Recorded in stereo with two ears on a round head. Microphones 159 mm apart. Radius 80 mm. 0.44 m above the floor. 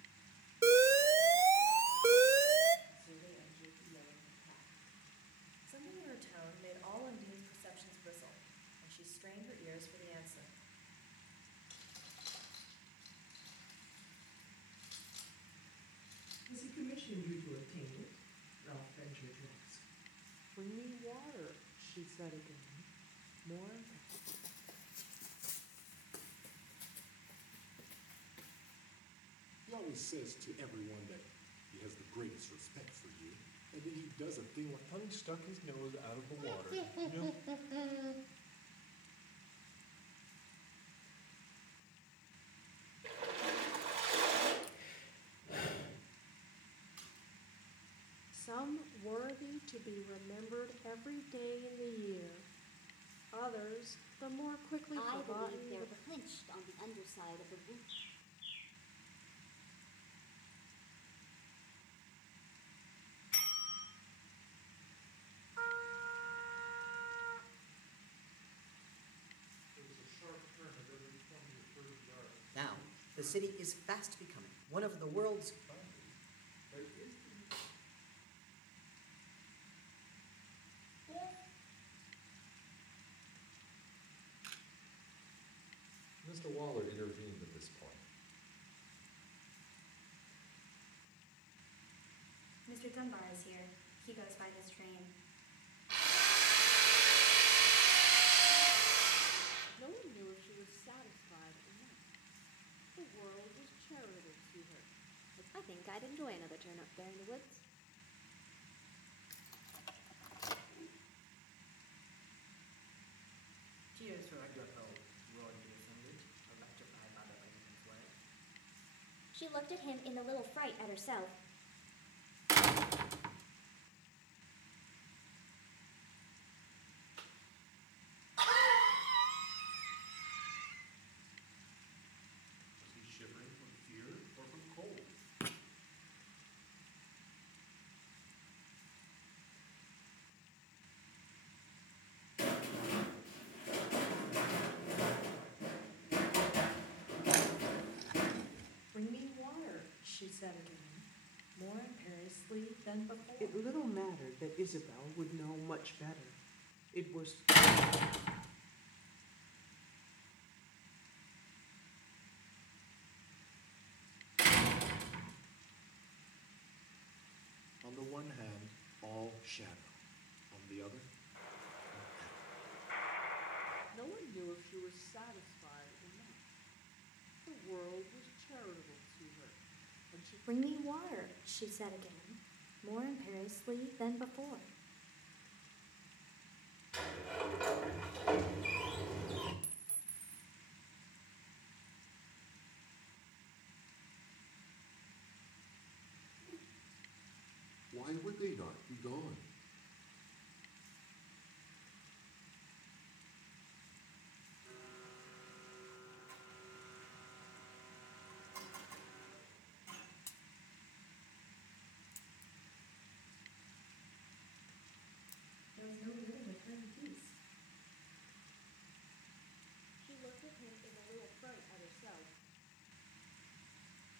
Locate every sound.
0.6 s an alarm: 15° right (ahead or behind), 0.5 m
2.9 s a woman speaking: 45° left (ahead or behind), 3 m
5.7 s a woman speaking: 50° right (ahead or behind), 3 m
11.7 s keys jangling: 35° left (ahead or behind), 4.5 m
16.5 s a woman speaking: 80° left, 6 m
20.6 s a woman speaking: 15° right (ahead or behind), 1.1 m
24.1 s running footsteps: 40° left (ahead or behind), 0.8 m; by 28.8 s 65° left (ahead or behind), 3 m
29.7 s a man speaking: 35° right (ahead or behind), 1.6 m
34.9 s a man speaking: 35° left (ahead or behind), 1.6 m
36.4 s laughter: 25° right (ahead or behind), 1.7 m
43.0 s a splash: 40° right (ahead or behind), 4 m
44.6 s breathing: 50° left (ahead or behind), 0.9 m
47.0 s a splash: 10° right (ahead or behind), 9 m
48.3 s a woman speaking: 25° left (ahead or behind), 0.9 m
55.0 s a woman speaking: 30° left (ahead or behind), 1.2 m
57.9 s a bird: 50° left (ahead or behind), 7 m
63.3 s a bell: 75° left (ahead or behind), 3 m
65.6 s a trumpet: 75° right (ahead or behind), 2 m
69.8 s a man speaking: 30° right (ahead or behind), 4.5 m
72.5 s a man speaking: 55° right (ahead or behind), 1.6 m
75.7 s a man speaking: 25° left (ahead or behind), 3.5 m
77.5 s a snare drum: 50° right (ahead or behind), 2.5 m
81.1 s a child speaking: 15° left (ahead or behind), 2 m
84.4 s a camera shutter: 85° right, 1.0 m
86.2 s a man speaking: 25° left (ahead or behind), 2.5 m
92.7 s a woman speaking: 65° left (ahead or behind), 4 m
95.9 s a drill: 70° right (ahead or behind), 6 m
99.8 s a woman speaking: 30° left (ahead or behind), 0.9 m
105.5 s a woman speaking: 10° left (ahead or behind), 0.7 m
109.3 s keys jangling: 20° left (ahead or behind), 0.8 m
110.7 s a whoosh: 80° left, 6.5 m
114.0 s a man speaking: 70° right (ahead or behind), 3.5 m
119.3 s a woman speaking: 35° left (ahead or behind), 1.1 m
122.5 s a door slam: 20° right (ahead or behind), 0.7 m
127.2 s a cough: 70° right (ahead or behind), 2.5 m
132.8 s a man speaking: centre (ahead or behind), 5 m
135.4 s writing: 15° left (ahead or behind), 1.0 m
142.4 s a rattle: 55° left (ahead or behind), 4.5 m
147.3 s chewing: 65° right (ahead or behind), 3 m
148.9 s a woman speaking: 50° left (ahead or behind), 2.5 m
153.4 s a woman speaking: 10° left (ahead or behind), 1.1 m
157.5 s a door slam: 35° left (ahead or behind), 2 m
164.4 s a door slam: 55° right (ahead or behind), 5.5 m
167.8 s a man speaking: centre (ahead or behind), 1.3 m
171.3 s an explosion: 70° left (ahead or behind), 4.5 m
173.9 s a woman speaking: 20° left (ahead or behind), 1.0 m
180.5 s a woman speaking: 20° right (ahead or behind), 1.3 m
186.9 s a sliding door: 5° left (ahead or behind), 2.5 m
189.6 s a clink: 30° right (ahead or behind), 1.4 m
196.4 s a whoosh: 10° right (ahead or behind), 1.9 m
197.9 s a man speaking: 30° left (ahead or behind), 1.4 m
204.7 s a blender: 15° right (ahead or behind), 7 m
210.3 s a crack: 15° left (ahead or behind), 0.6 m
215.8 s a woman speaking: 70° left (ahead or behind), 6.5 m
220.0 s a woman speaking: 35° left (ahead or behind), 1.4 m